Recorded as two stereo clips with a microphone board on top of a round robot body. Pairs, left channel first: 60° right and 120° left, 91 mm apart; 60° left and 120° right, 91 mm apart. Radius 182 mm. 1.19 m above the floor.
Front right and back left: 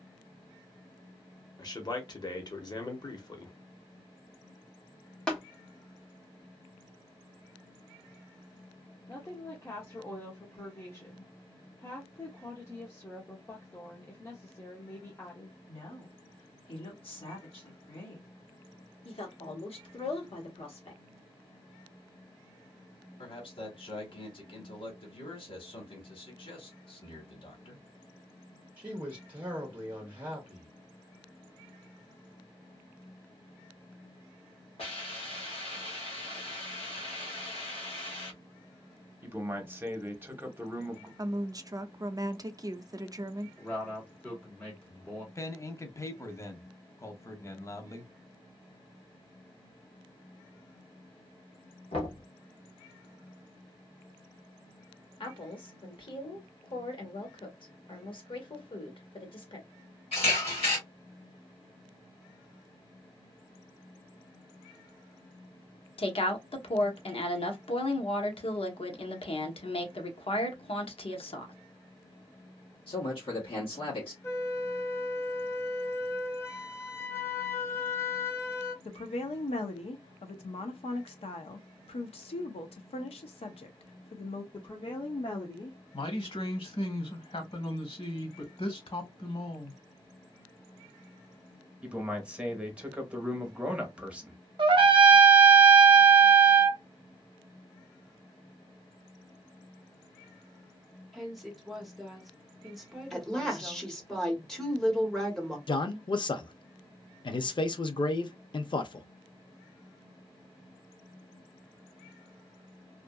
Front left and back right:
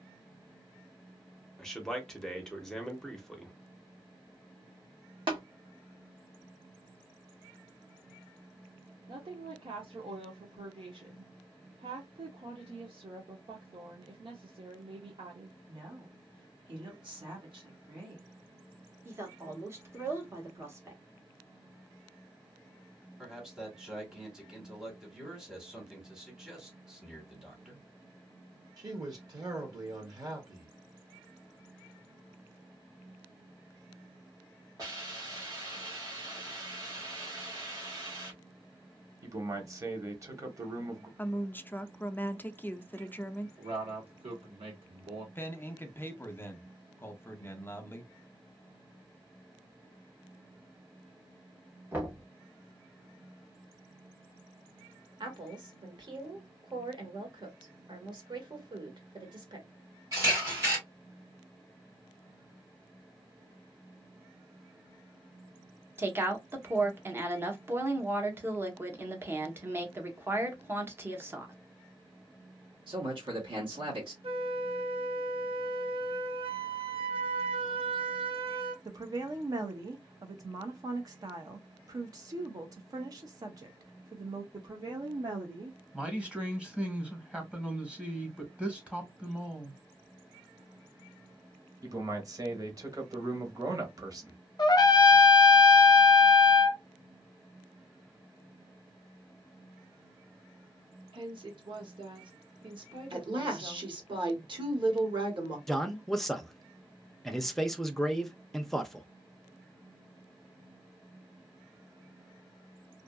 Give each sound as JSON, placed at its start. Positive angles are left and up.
{"t": 1.6, "sound": "a man speaking", "azimuth_deg": -25, "distance_m": 0.8}
{"t": 5.3, "sound": "tapping", "azimuth_deg": -145, "distance_m": 0.8}
{"t": 9.1, "sound": "a woman speaking", "azimuth_deg": -115, "distance_m": 1.0}
{"t": 15.7, "sound": "a woman speaking", "azimuth_deg": -85, "distance_m": 1.8}
{"t": 19.1, "sound": "a woman speaking", "azimuth_deg": -60, "distance_m": 1.1}
{"t": 23.2, "sound": "a man speaking", "azimuth_deg": -35, "distance_m": 1.3}
{"t": 28.8, "sound": "a man speaking", "azimuth_deg": -165, "distance_m": 0.8}
{"t": 34.8, "sound": "a hiss", "azimuth_deg": -70, "distance_m": 0.8}
{"t": 39.2, "sound": "a man speaking", "azimuth_deg": -170, "distance_m": 1.1}
{"t": 41.2, "sound": "a woman speaking", "azimuth_deg": 115, "distance_m": 0.6}
{"t": 43.6, "sound": "a man speaking", "azimuth_deg": -135, "distance_m": 1.3}
{"t": 45.4, "sound": "a man speaking", "azimuth_deg": -5, "distance_m": 0.8}
{"t": 51.9, "sound": "knocking", "azimuth_deg": -50, "distance_m": 0.8}
{"t": 55.2, "sound": "a woman speaking", "azimuth_deg": -85, "distance_m": 1.5}
{"t": 60.1, "sound": "a camera shutter", "azimuth_deg": -65, "distance_m": 1.4}
{"t": 66.0, "sound": "a woman speaking", "azimuth_deg": -55, "distance_m": 0.9}
{"t": 72.9, "sound": "a man speaking", "azimuth_deg": -85, "distance_m": 1.3}
{"t": 74.2, "sound": "a flute", "azimuth_deg": -125, "distance_m": 0.7}
{"t": 78.8, "sound": "a woman speaking", "azimuth_deg": -70, "distance_m": 0.5}
{"t": 84.5, "sound": "a woman speaking", "azimuth_deg": -85, "distance_m": 0.8}
{"t": 85.9, "sound": "a man speaking", "azimuth_deg": -40, "distance_m": 1.5}
{"t": 91.8, "sound": "a man speaking", "azimuth_deg": -165, "distance_m": 1.3}
{"t": 94.6, "sound": "a trumpet", "azimuth_deg": 100, "distance_m": 0.8}
{"t": 101.1, "sound": "a woman speaking", "azimuth_deg": -150, "distance_m": 1.1}
{"t": 103.1, "sound": "a woman speaking", "azimuth_deg": -145, "distance_m": 1.4}
{"t": 105.7, "sound": "a man speaking", "azimuth_deg": -25, "distance_m": 0.6}